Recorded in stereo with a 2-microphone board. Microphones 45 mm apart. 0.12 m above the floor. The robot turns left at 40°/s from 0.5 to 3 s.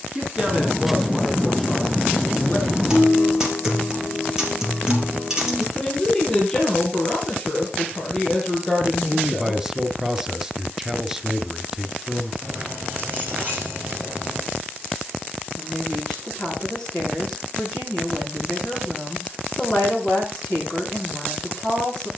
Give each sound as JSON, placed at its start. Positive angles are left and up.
{"t": 0.1, "sound": "a man speaking", "azimuth_deg": -150, "distance_m": 3.5}
{"t": 2.9, "sound": "a guitar", "side_deg": -15, "distance_m": 4.0}
{"t": 5.8, "sound": "a woman speaking", "side_deg": 10, "distance_m": 3.5}
{"t": 9.1, "sound": "a man speaking", "side_deg": -10, "distance_m": 1.5}
{"t": 12.4, "sound": "keys jangling", "side_deg": -35, "distance_m": 7.5}
{"t": 15.6, "sound": "a woman speaking", "side_deg": 15, "distance_m": 9.0}